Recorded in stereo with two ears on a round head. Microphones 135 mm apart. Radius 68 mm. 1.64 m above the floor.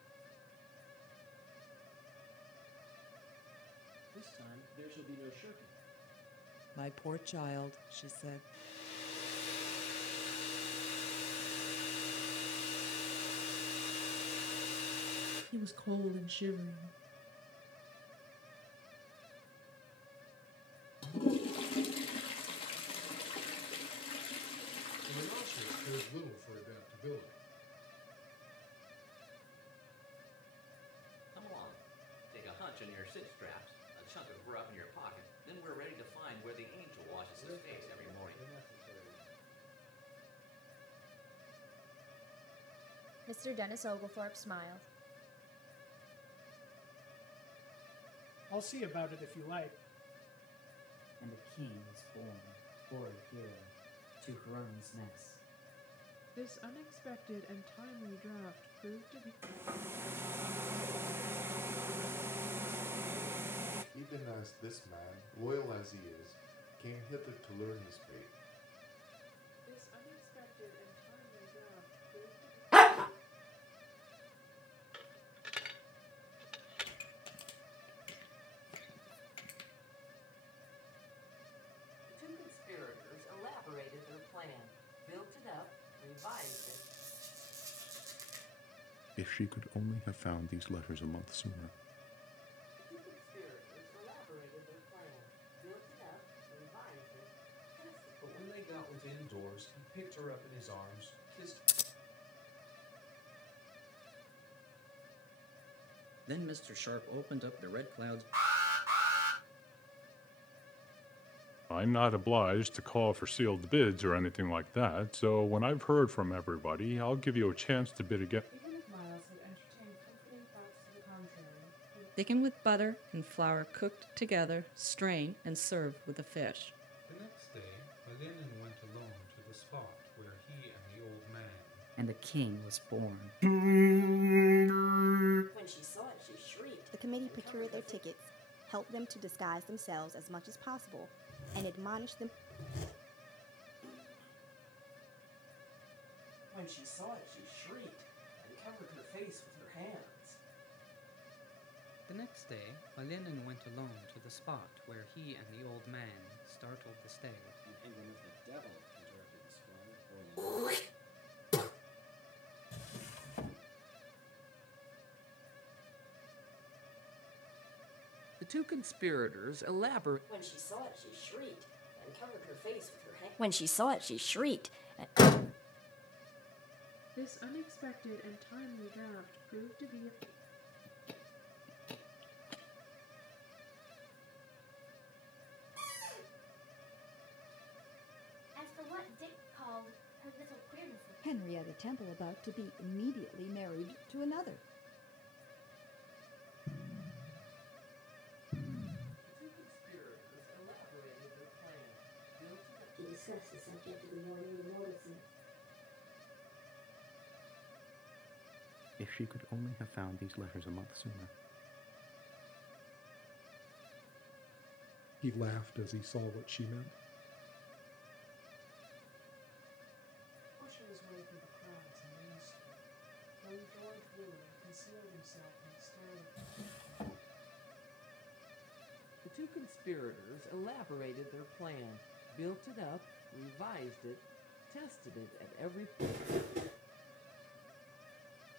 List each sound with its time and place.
4.1 s a man speaking: 55° right (ahead or behind), 3 m
6.8 s a woman speaking: 50° left (ahead or behind), 0.6 m
8.5 s a hair dryer: 40° left (ahead or behind), 3 m
15.5 s a woman speaking: 80° right, 1.8 m
21.0 s a toilet flushing: 35° left (ahead or behind), 2.5 m
25.1 s a man speaking: 80° left, 4.5 m
31.4 s a man speaking: 65° left (ahead or behind), 4.5 m
37.4 s a man speaking: 5° left (ahead or behind), 6 m
43.3 s a woman speaking: 25° right (ahead or behind), 1.1 m
48.5 s a man speaking: 60° left (ahead or behind), 2 m
51.2 s a man speaking: 55° left (ahead or behind), 3 m
56.4 s a woman speaking: 5° left (ahead or behind), 1.0 m
59.4 s a hair dryer: 15° right (ahead or behind), 0.9 m
63.9 s a man speaking: 30° left (ahead or behind), 4.5 m
69.7 s a woman speaking: 15° left (ahead or behind), 4.5 m
72.7 s a dog barking: 5° right (ahead or behind), 1.0 m
74.9 s a dropped coin: 5° right (ahead or behind), 1.9 m
76.8 s a pop: 35° left (ahead or behind), 1.7 m
82.1 s a woman speaking: 15° left (ahead or behind), 9.5 m
86.2 s a squeak: 25° right (ahead or behind), 4 m
89.2 s a man speaking: 50° left (ahead or behind), 0.5 m
92.8 s a woman speaking: centre (ahead or behind), 5.5 m
98.2 s a man speaking: 25° left (ahead or behind), 7.5 m
101.7 s scissors: 40° left (ahead or behind), 1.1 m
106.3 s a man speaking: 80° right, 1.3 m
108.3 s an alarm: 20° right (ahead or behind), 9.5 m
111.7 s a man speaking: 5° left (ahead or behind), 0.5 m
118.5 s a woman speaking: 30° right (ahead or behind), 8.5 m
122.2 s a woman speaking: 60° right (ahead or behind), 0.5 m
127.1 s a man speaking: 65° left (ahead or behind), 6.5 m
132.0 s a man speaking: 75° right (ahead or behind), 0.7 m
133.4 s singing: 70° right (ahead or behind), 1.4 m
135.5 s a woman speaking: 50° left (ahead or behind), 5 m
136.9 s a woman speaking: 25° right (ahead or behind), 0.5 m
141.3 s a zipper: 70° left (ahead or behind), 6 m
143.8 s a splash: 10° right (ahead or behind), 5 m
146.5 s a woman speaking: 15° right (ahead or behind), 10 m
152.1 s a man speaking: 70° left (ahead or behind), 1.0 m
157.7 s a man speaking: 40° right (ahead or behind), 3 m
160.4 s throat clearing: 25° left (ahead or behind), 2 m
162.7 s a drawer: 50° left (ahead or behind), 1.9 m
168.4 s a woman speaking: 70° right (ahead or behind), 0.6 m
170.3 s a woman speaking: 25° left (ahead or behind), 7 m
173.4 s a woman speaking: centre (ahead or behind), 0.8 m
175.2 s a door slam: 30° left (ahead or behind), 1.0 m
177.2 s a woman speaking: 85° left, 3 m
180.2 s ticking: 10° left (ahead or behind), 1.3 m
185.8 s a cupboard door: 15° right (ahead or behind), 6 m
188.6 s a woman speaking: 15° right (ahead or behind), 9.5 m
191.2 s a woman speaking: 45° left (ahead or behind), 0.6 m
196.7 s an explosion: 15° left (ahead or behind), 0.5 m
199.3 s a woman speaking: 60° right (ahead or behind), 9 m
202.9 s a woman speaking: 70° right (ahead or behind), 5 m
209.0 s a man speaking: 10° right (ahead or behind), 0.5 m
215.2 s a man speaking: 55° left (ahead or behind), 0.8 m
220.6 s a woman speaking: 25° right (ahead or behind), 8 m
226.4 s a drawer: 35° left (ahead or behind), 2.5 m
229.2 s a woman speaking: 55° left (ahead or behind), 0.9 m
236.0 s crumpling: 50° right (ahead or behind), 5 m